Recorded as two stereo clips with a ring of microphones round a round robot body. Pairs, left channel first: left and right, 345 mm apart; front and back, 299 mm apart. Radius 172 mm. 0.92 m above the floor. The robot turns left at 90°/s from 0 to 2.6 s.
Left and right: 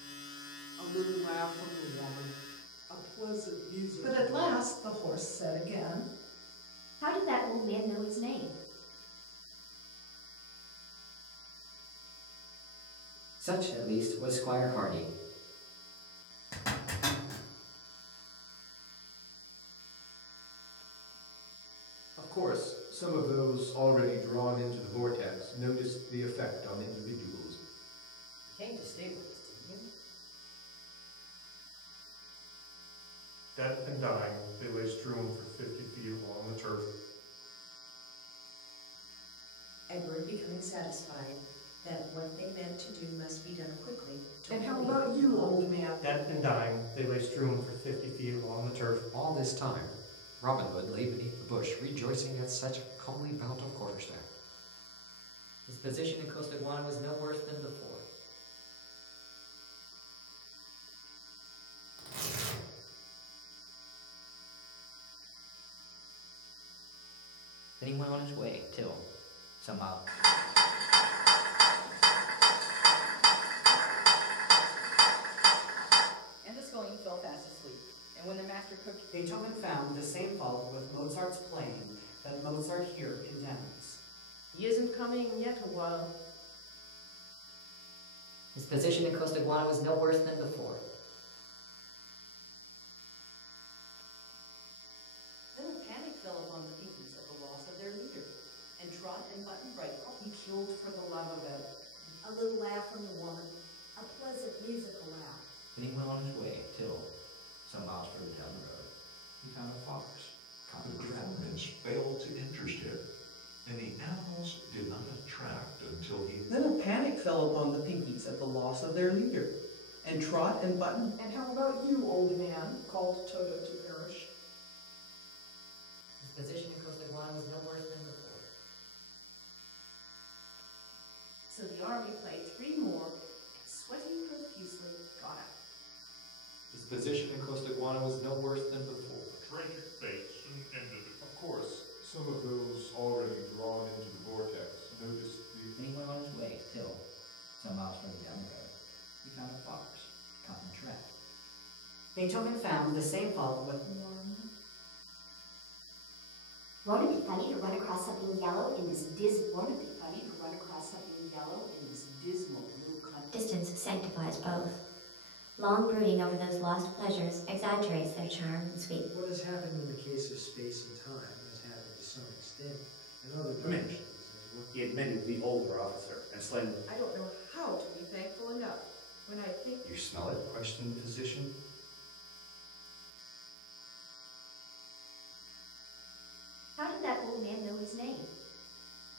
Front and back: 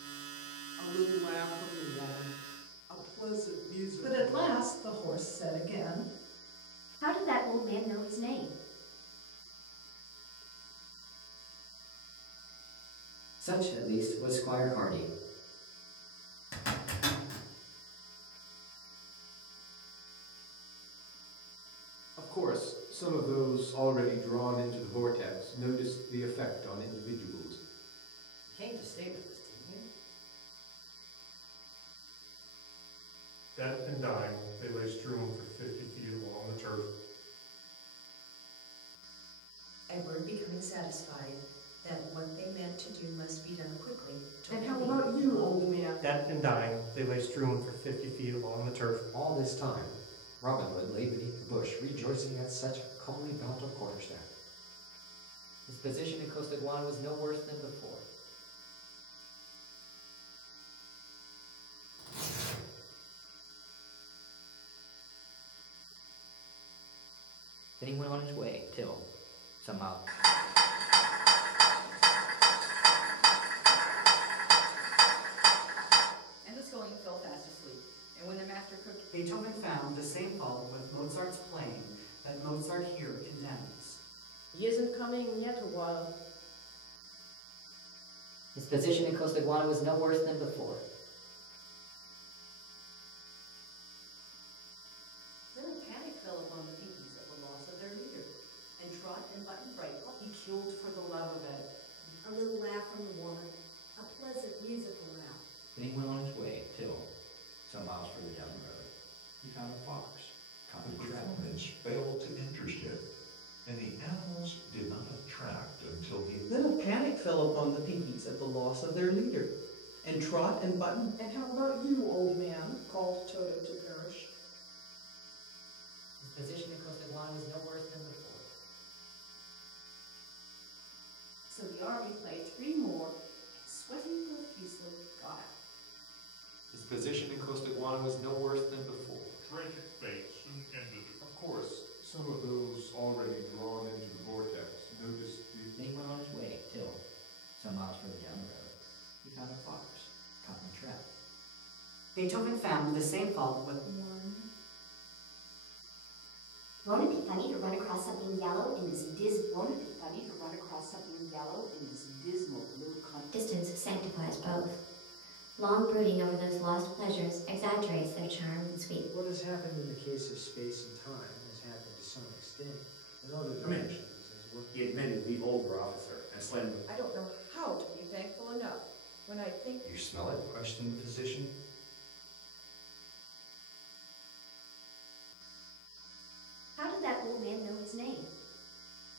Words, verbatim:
A little laugh from the woman, a pleasant music. But at last the horse said again, "How did that old man know his name?" Such, at least, was Squire Hardy. Of course, some of those already drawn into the vortex noticed the effect on individuals. You came to Staples, didn't you? Dead and dying, they lay strewn for fifty feet along the turf. Edward, becoming satisfied that what they meant to do must be done quickly. And how about you, old man? Dead and dying, they lay strewn for fifty feet along the turf. All this time, Robin Hood lay beneath the bush, rejoicing at such a comely bout of quarterstaff. His position in Costaguana was no worse than before. Then he went on his way, till, somehow, Beethoven found the same fault with Mozart's playing that Mozart here condemns. He isn't coming yet a while. His position in Costaguana was no worse than before. Then a panic fell upon the Pinkies at the loss of their leader, and Trot and Button Bright he killed for the love of it. A little laugh from the woman, a pleasant musical laugh. Then he went on his way till, some miles further down the road, he found a fox. The performance failed to interest him, and the animals did not attract until he... Then a panic fell upon the Pinkies at the loss of their leader, and Trot and Button... And how about you, old man? Called Toto to perish. His position in Costaguana was no worse than before. So the army played three more, and sweating profusely got up. His position in Costaguana was no worse than before. Tragic fate soon ended. Of course, some of those already drawn into the vortex noticed the... Then he went on his way till, some miles further down the road, he found a fox caught in a trap. Beethoven found the same fault with one. Won't it be funny to run across something yellow in this dis... Won't it be funny to run across something yellow in this dismal blue country? Distance sanctifies both. Long brooding over those lost pleasures exaggerates their charm and sweet. What has happened in the case of space and time has happened to some extent in other dimensions as well. He admitted the older officer and slain. I don't know how to be thankful enough when I think... You smell it? Questioned the physician. How did that old man know his name?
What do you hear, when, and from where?
0.8 s a woman speaking: straight behind, 0.7 m; by 4.7 s 20° left, 0.7 m
4.0 s a woman speaking: 80° right, 1.2 m
7.0 s a woman speaking: 20° left, 0.5 m
13.4 s a man speaking: 45° right, 0.9 m
16.5 s a zipper: 15° left, 0.7 m
22.2 s a man speaking: 65° left, 0.6 m
28.5 s a man speaking: 155° left, 1.1 m
33.6 s a man speaking: 65° right, 1.0 m
39.9 s a woman speaking: 150° left, 1.1 m
44.5 s a woman speaking: 60° right, 0.6 m
46.0 s a man speaking: 145° left, 0.6 m
49.1 s a man speaking: 80° right, 0.6 m
55.7 s a man speaking: 130° right, 0.7 m
62.0 s tearing paper: 75° right, 0.8 m
67.8 s a man speaking: 85° left, 0.5 m
70.1 s a rattle: 150° right, 0.5 m
76.4 s a man speaking: 120° right, 1.0 m
79.1 s a man speaking: 25° left, 1.0 m
84.5 s a woman speaking: 75° left, 0.7 m
88.5 s a man speaking: 120° right, 0.7 m
95.5 s a woman speaking: 55° right, 1.3 m
100.2 s a woman speaking: 145° left, 0.9 m
102.2 s a woman speaking: 115° right, 1.2 m
105.8 s a man speaking: 115° right, 1.1 m
110.8 s a man speaking: 60° right, 1.0 m
116.5 s a woman speaking: 65° left, 0.7 m
121.2 s a woman speaking: 80° right, 0.7 m
126.2 s a man speaking: 140° right, 1.4 m
131.5 s a woman speaking: 150° right, 1.5 m
136.7 s a man speaking: 165° left, 0.9 m
139.3 s a man speaking: 50° right, 1.5 m
141.2 s a man speaking: 70° left, 0.8 m
145.8 s a man speaking: 150° left, 1.5 m
152.2 s a man speaking: 160° left, 0.9 m
153.8 s a woman speaking: 135° left, 0.8 m
156.8 s a woman speaking: 135° right, 1.5 m
159.5 s a woman speaking: 95° right, 0.8 m
163.3 s a woman speaking: 160° right, 1.2 m
169.1 s a man speaking: 25° right, 1.2 m
173.6 s a man speaking: 25° right, 1.1 m
176.9 s a woman speaking: 115° left, 0.8 m
179.8 s a man speaking: 60° right, 1.3 m
186.8 s a woman speaking: 160° right, 1.1 m